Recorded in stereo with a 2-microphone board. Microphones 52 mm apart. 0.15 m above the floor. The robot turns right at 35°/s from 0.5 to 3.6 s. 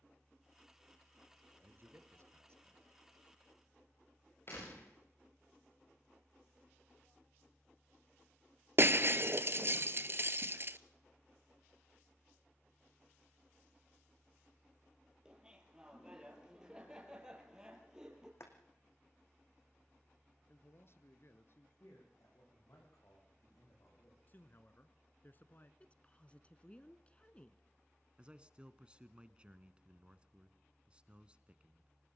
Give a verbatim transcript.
How did you get this passport? And velocity again, it seems here at what you might call the end of our road. Soon, however, their supply... It's positively uncanny. As I still pursued my journey to the northward, the snows thickened.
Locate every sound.
1.6 s a man speaking: 130° right, 3 m; by 2.9 s 80° right, 3 m
4.5 s a door slam: 50° left (ahead or behind), 9 m
8.8 s breaking glass: 55° right (ahead or behind), 0.7 m
15.2 s laughter: 15° right (ahead or behind), 3 m
18.4 s boiling: 60° left (ahead or behind), 3.5 m
20.5 s a man speaking: 55° left (ahead or behind), 1.7 m
21.8 s a man speaking: 70° left (ahead or behind), 10 m
24.3 s a man speaking: 40° left (ahead or behind), 1.5 m
25.8 s a woman speaking: 25° left (ahead or behind), 1.3 m
28.2 s a man speaking: 20° right (ahead or behind), 1.2 m